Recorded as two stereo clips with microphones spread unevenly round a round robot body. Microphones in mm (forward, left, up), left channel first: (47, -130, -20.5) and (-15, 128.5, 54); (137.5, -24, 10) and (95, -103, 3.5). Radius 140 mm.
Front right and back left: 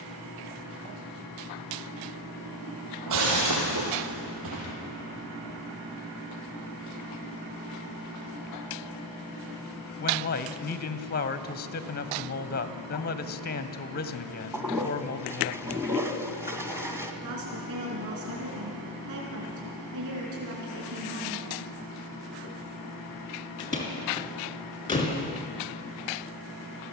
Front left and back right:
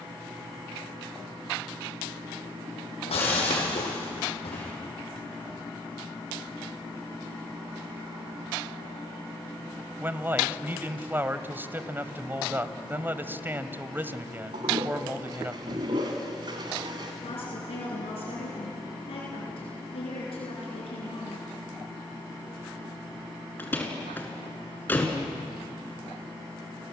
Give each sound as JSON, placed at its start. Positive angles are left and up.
{"t": 3.1, "sound": "breaking glass", "azimuth_deg": 85, "distance_m": 6.5}
{"t": 10.0, "sound": "a man speaking", "azimuth_deg": -60, "distance_m": 1.6}
{"t": 14.5, "sound": "a toilet flushing", "azimuth_deg": -170, "distance_m": 1.3}
{"t": 17.2, "sound": "a woman speaking", "azimuth_deg": 80, "distance_m": 5.0}
{"t": 23.6, "sound": "a door slam", "azimuth_deg": -5, "distance_m": 3.5}